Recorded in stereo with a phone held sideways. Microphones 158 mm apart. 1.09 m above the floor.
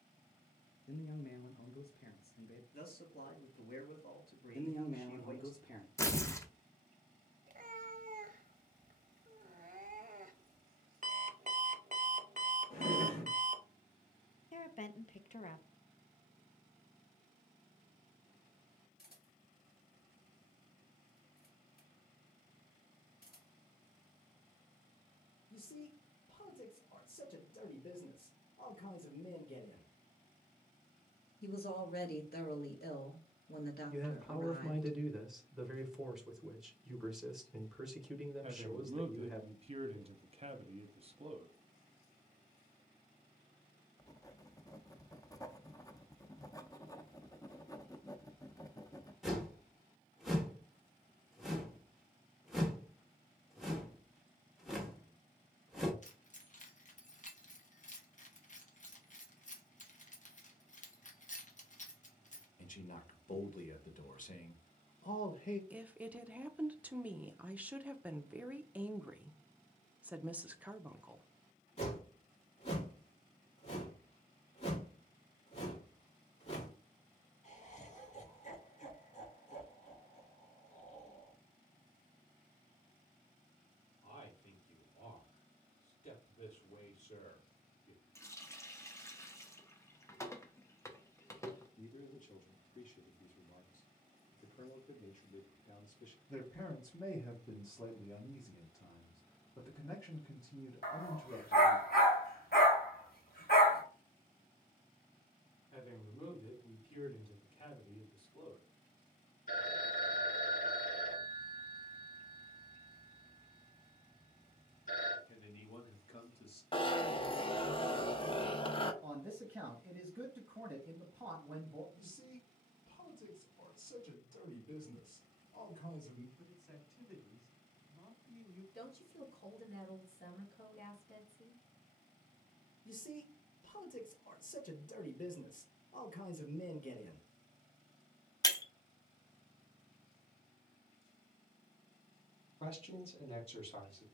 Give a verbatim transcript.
Then the young man went home to his parents and bade. Thus supplied with the wherewithal to bring. Then the young man went home to his parents. Sarah bent and picked her up. You see, politics are such a dirty business. All kinds of men get in. He was already thoroughly ill when the doctor arrived. You have power of mind to do this. The very force with which you persist in persecuting them shows that you have... and peered into the cavity of the stove. And she knocked boldly at the door, saying, "All hate..." "If it had happened to me, I should have been very angry," said Missus Carbuncle. "I think you are. Step this way, sir." Neither of the children appreciated these remarks. The colonel good-naturedly put down suspicion. Their parents may have been slightly uneasy at times, but the connection continued uninterrupted. Having removed it, we peered into the cavity of the stove. Can anyone have come to... On this account, it is good to corn it in the pot when boiled. You see, politics are such a dirty business. All kinds of... But its activities, not being you... Don't you feel cold in that old summer coat? Asked Betsy. You see, politics are such a dirty business. All kinds of men get in. Questions and exercises.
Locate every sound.
0.9 s a man speaking: 80° left, 0.5 m
2.7 s a man speaking: 70° left (ahead or behind), 1.8 m
4.5 s a man speaking: 60° left (ahead or behind), 1.6 m
6.0 s tearing paper: 20° left (ahead or behind), 0.6 m
7.5 s a cat meowing: 55° right (ahead or behind), 0.6 m
11.0 s an alarm clock: 50° right (ahead or behind), 0.6 m
12.7 s a drawer: 45° left (ahead or behind), 2 m
14.5 s a woman speaking: 50° left (ahead or behind), 0.6 m
19.0 s a camera shutter: 75° left (ahead or behind), 2 m
25.5 s a man speaking: 55° left (ahead or behind), 1.2 m
31.4 s a woman speaking: 75° left (ahead or behind), 1.4 m
33.9 s a man speaking: 5° right (ahead or behind), 1.3 m
38.4 s a man speaking: 40° right (ahead or behind), 0.7 m
44.0 s writing: 20° left (ahead or behind), 0.5 m
49.2 s a whoosh: centre (ahead or behind), 1.6 m
56.0 s keys jangling: 50° left (ahead or behind), 1.1 m
62.6 s a man speaking: 55° left (ahead or behind), 1.1 m
65.7 s a woman speaking: 10° right (ahead or behind), 0.6 m
71.8 s a whoosh: 40° left (ahead or behind), 2.5 m
77.4 s laughter: 50° left (ahead or behind), 1.4 m
84.0 s a man speaking: 45° left (ahead or behind), 2.5 m
88.2 s a running tap: 20° left (ahead or behind), 0.8 m
91.8 s a man speaking: 55° left (ahead or behind), 2 m
96.3 s a man speaking: 20° left (ahead or behind), 1.3 m
100.8 s a dog barking: 80° left, 2.5 m
105.7 s a man speaking: 40° left (ahead or behind), 2.5 m
109.5 s a phone ringing: 55° left (ahead or behind), 2.5 m
115.3 s a man speaking: 40° left (ahead or behind), 1.6 m
116.7 s a zipper: 35° left (ahead or behind), 0.6 m
119.0 s a man speaking: 15° right (ahead or behind), 1.6 m
121.9 s a man speaking: 55° left (ahead or behind), 2.5 m
126.4 s a man speaking: centre (ahead or behind), 2 m
128.7 s a woman speaking: 75° left (ahead or behind), 1.9 m
132.8 s a man speaking: 55° left (ahead or behind), 1.0 m
138.4 s breaking glass: 25° left (ahead or behind), 0.7 m
142.6 s a man speaking: 35° left (ahead or behind), 1.8 m